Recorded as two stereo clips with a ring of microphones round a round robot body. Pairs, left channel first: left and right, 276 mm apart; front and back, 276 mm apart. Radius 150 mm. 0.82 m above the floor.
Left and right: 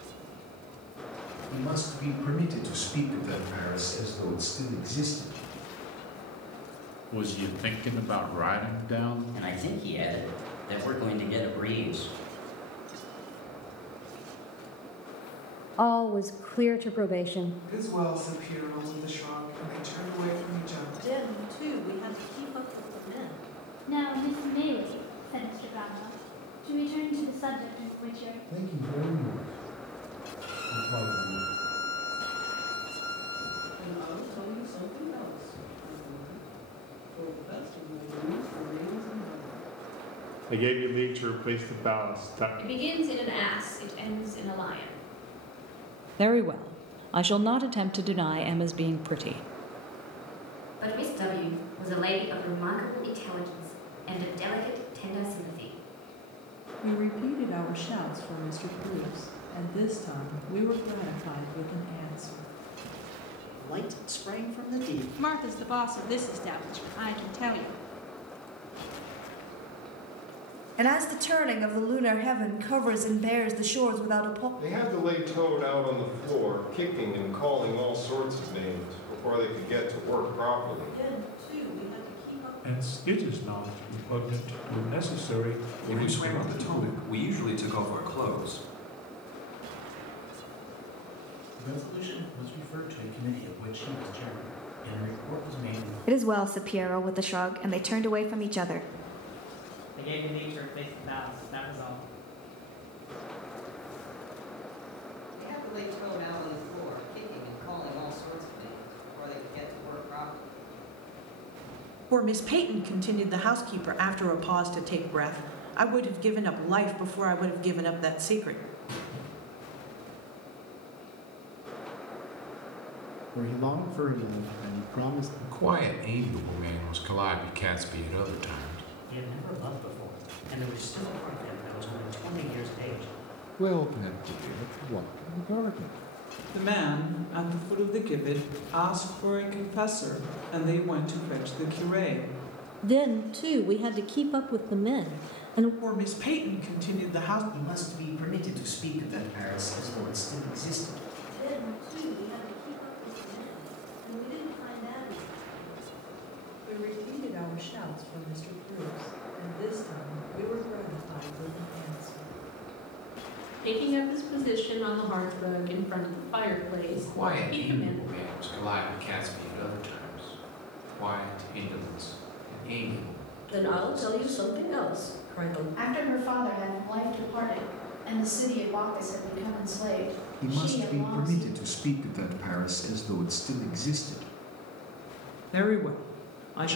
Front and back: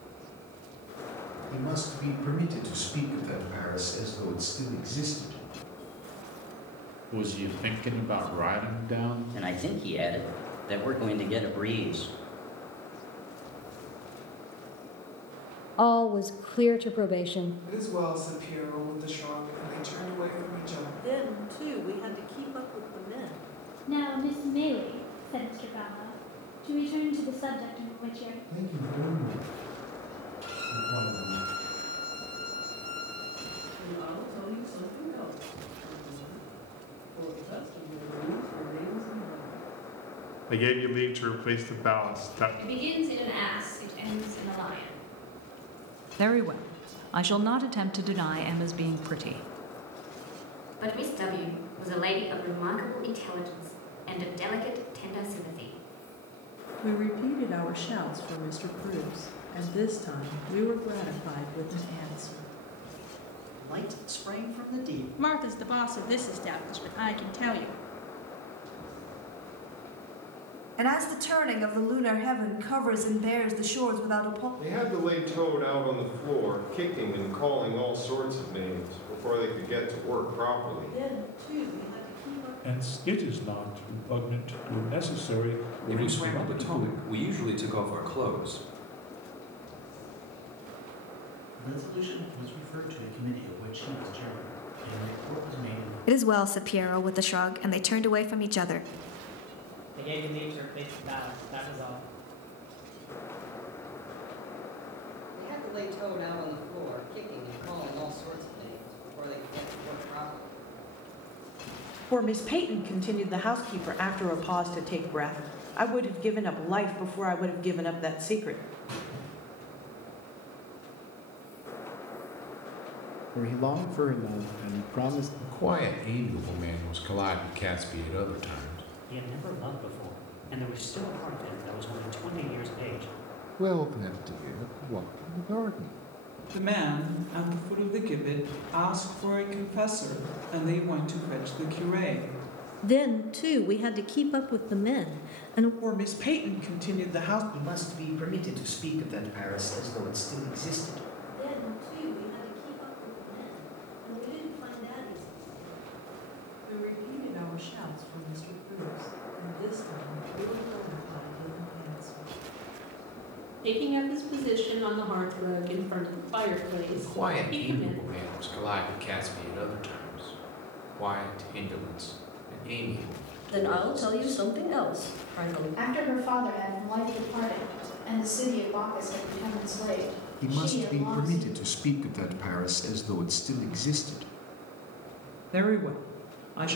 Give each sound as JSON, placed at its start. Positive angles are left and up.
{"t": 1.5, "sound": "a man speaking", "azimuth_deg": 125, "distance_m": 4.0}
{"t": 7.1, "sound": "a man speaking", "azimuth_deg": 125, "distance_m": 1.4}
{"t": 9.3, "sound": "a man speaking", "azimuth_deg": 85, "distance_m": 2.0}
{"t": 15.8, "sound": "a woman speaking", "azimuth_deg": 25, "distance_m": 0.5}
{"t": 17.7, "sound": "a woman speaking", "azimuth_deg": 75, "distance_m": 3.0}
{"t": 21.0, "sound": "a woman speaking", "azimuth_deg": 95, "distance_m": 2.5}
{"t": 23.9, "sound": "a woman speaking", "azimuth_deg": 70, "distance_m": 1.6}
{"t": 28.5, "sound": "a man speaking", "azimuth_deg": 160, "distance_m": 2.5}
{"t": 30.4, "sound": "a violin", "azimuth_deg": 115, "distance_m": 5.0}
{"t": 33.8, "sound": "a woman speaking", "azimuth_deg": 125, "distance_m": 4.0}
{"t": 40.5, "sound": "a man speaking", "azimuth_deg": -20, "distance_m": 0.8}
{"t": 42.6, "sound": "a woman speaking", "azimuth_deg": 155, "distance_m": 5.5}
{"t": 46.2, "sound": "a woman speaking", "azimuth_deg": -155, "distance_m": 0.7}
{"t": 50.8, "sound": "a woman speaking", "azimuth_deg": 45, "distance_m": 3.5}
{"t": 56.8, "sound": "a woman speaking", "azimuth_deg": 35, "distance_m": 1.3}
{"t": 63.6, "sound": "a man speaking", "azimuth_deg": 150, "distance_m": 2.5}
{"t": 65.2, "sound": "a woman speaking", "azimuth_deg": 45, "distance_m": 1.3}
{"t": 70.8, "sound": "a woman speaking", "azimuth_deg": -150, "distance_m": 1.2}
{"t": 74.6, "sound": "a man speaking", "azimuth_deg": 95, "distance_m": 3.5}
{"t": 80.8, "sound": "a woman speaking", "azimuth_deg": 85, "distance_m": 5.0}
{"t": 82.6, "sound": "a man speaking", "azimuth_deg": 65, "distance_m": 1.9}
{"t": 85.9, "sound": "a man speaking", "azimuth_deg": 110, "distance_m": 2.5}
{"t": 91.6, "sound": "a man speaking", "azimuth_deg": 140, "distance_m": 5.5}
{"t": 96.1, "sound": "a woman speaking", "azimuth_deg": -5, "distance_m": 0.6}
{"t": 100.0, "sound": "a man speaking", "azimuth_deg": 120, "distance_m": 1.4}
{"t": 105.4, "sound": "a man speaking", "azimuth_deg": 110, "distance_m": 3.5}
{"t": 112.1, "sound": "a woman speaking", "azimuth_deg": -85, "distance_m": 1.1}
{"t": 118.9, "sound": "a squeak", "azimuth_deg": 150, "distance_m": 5.5}
{"t": 123.3, "sound": "a man speaking", "azimuth_deg": 50, "distance_m": 0.9}
{"t": 125.4, "sound": "a man speaking", "azimuth_deg": -75, "distance_m": 1.1}
{"t": 129.1, "sound": "a man speaking", "azimuth_deg": 70, "distance_m": 2.5}
{"t": 133.6, "sound": "a man speaking", "azimuth_deg": 125, "distance_m": 0.7}
{"t": 136.5, "sound": "a woman speaking", "azimuth_deg": 125, "distance_m": 2.5}
{"t": 142.8, "sound": "a woman speaking", "azimuth_deg": -30, "distance_m": 0.6}
{"t": 145.8, "sound": "a woman speaking", "azimuth_deg": 55, "distance_m": 1.8}
{"t": 147.5, "sound": "a man speaking", "azimuth_deg": 85, "distance_m": 3.0}
{"t": 151.3, "sound": "a woman speaking", "azimuth_deg": 75, "distance_m": 4.0}
{"t": 156.7, "sound": "a woman speaking", "azimuth_deg": 145, "distance_m": 3.5}
{"t": 163.6, "sound": "a woman speaking", "azimuth_deg": 110, "distance_m": 2.5}
{"t": 166.9, "sound": "a man speaking", "azimuth_deg": 90, "distance_m": 3.0}
{"t": 173.5, "sound": "a woman speaking", "azimuth_deg": 35, "distance_m": 2.0}
{"t": 175.8, "sound": "a woman speaking", "azimuth_deg": 65, "distance_m": 4.5}
{"t": 180.4, "sound": "a man speaking", "azimuth_deg": 10, "distance_m": 1.5}
{"t": 185.5, "sound": "a woman speaking", "azimuth_deg": 130, "distance_m": 1.6}